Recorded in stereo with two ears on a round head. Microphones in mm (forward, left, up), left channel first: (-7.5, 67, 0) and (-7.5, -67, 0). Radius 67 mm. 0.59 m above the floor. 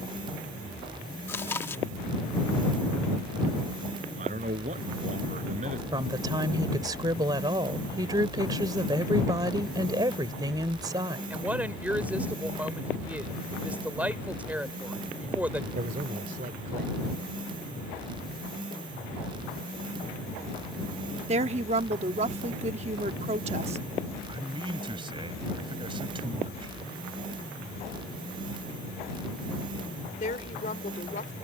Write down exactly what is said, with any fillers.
I don't know what longer in a minute. From the time he could scribble at all, he drew pictures of everybody and everything inside. And what an irresistible moment to be in this delightful territory before the... There was only a slight click. There he rumbled a roughly good-humored protest. I mean to say, I think I said too much. There he rumbled a roughly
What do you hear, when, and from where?
1.3 s chewing: 15° left (ahead or behind)
4.2 s a man speaking: 50° right (ahead or behind)
5.9 s a woman speaking: 25° right (ahead or behind)
11.3 s a woman speaking: 10° right (ahead or behind)
15.8 s a man speaking: 55° right (ahead or behind)
21.3 s a woman speaking: 40° right (ahead or behind)
24.3 s a man speaking: 35° right (ahead or behind)
30.2 s a woman speaking: 50° left (ahead or behind)